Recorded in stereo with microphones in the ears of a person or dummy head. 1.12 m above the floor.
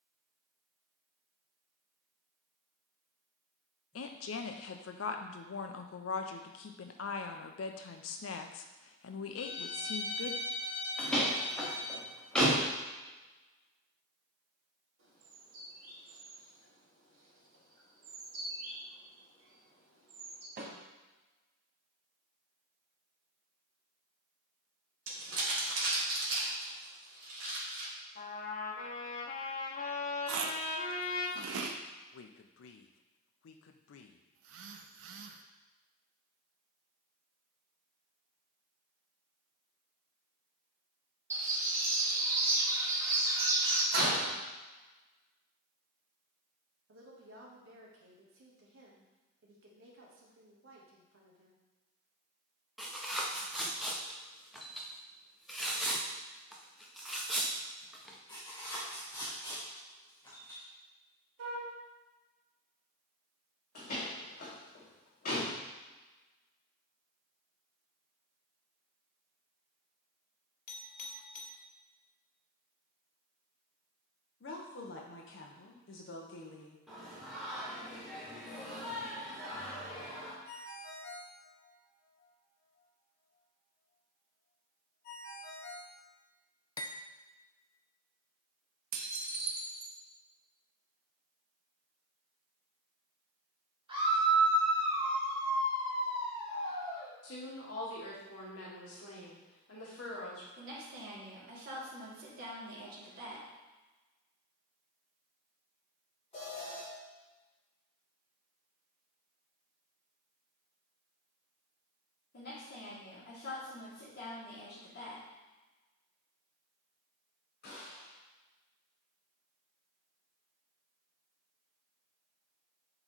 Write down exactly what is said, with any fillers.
Aunt Janet had forgotten to warn Uncle Roger to keep an eye on our bedtime snacks, and we ate what seemed good. We could breathe. We could breathe. A little beyond the barricade, it seemed to him that he could make out something white in front of him. Ralph will light my candle, Isabel gaily. Soon all the earthborn men were slain, and the furrows. The next thing I knew, I felt someone sit down on the edge of the bed. The next thing I knew, I felt someone sit down on the edge of the bed.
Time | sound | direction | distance
4.0 | a woman speaking | 70° left (ahead or behind) | 0.6 m
9.4 | a violin | 45° left (ahead or behind) | 0.9 m
11.0 | a door slam | centre (ahead or behind) | 1.5 m
15.0 | a bird | 70° right (ahead or behind) | 3 m
20.6 | a snare drum | 45° right (ahead or behind) | 1.3 m
25.1 | crumpling | 75° right (ahead or behind) | 1.8 m
28.1 | a trumpet | 55° left (ahead or behind) | 1.1 m
30.3 | chewing | 75° right (ahead or behind) | 0.7 m
32.1 | a man speaking | 70° left (ahead or behind) | 0.5 m
34.4 | a phone buzzing | 75° right (ahead or behind) | 0.7 m
41.3 | a bird | 10° right (ahead or behind) | 2 m
43.9 | a door slam | 80° right | 2.5 m
46.9 | a woman speaking | 70° right (ahead or behind) | 1.3 m
52.8 | tearing paper | 5° right (ahead or behind) | 0.8 m
58.3 | tearing paper | 15° left (ahead or behind) | 2 m
61.4 | a flute | 80° right | 1.4 m
63.8 | a door slam | 40° left (ahead or behind) | 2 m
70.7 | a clink | 55° left (ahead or behind) | 1.2 m
74.4 | a woman speaking | 55° left (ahead or behind) | 1.1 m
76.9 | singing | 5° right (ahead or behind) | 1.1 m
80.5 | a ringtone | 40° left (ahead or behind) | 1.9 m
86.8 | cutlery clinking | 30° left (ahead or behind) | 0.6 m
88.9 | dishes clattering | 55° right (ahead or behind) | 0.7 m
93.9 | a scream | 35° right (ahead or behind) | 2 m
97.2 | a woman speaking | 70° left (ahead or behind) | 1.7 m
100.6 | a woman speaking | 45° right (ahead or behind) | 2.5 m
106.3 | an alarm | 25° left (ahead or behind) | 3 m
112.3 | a woman speaking | 50° left (ahead or behind) | 2.5 m
117.6 | a gunshot | 55° left (ahead or behind) | 3 m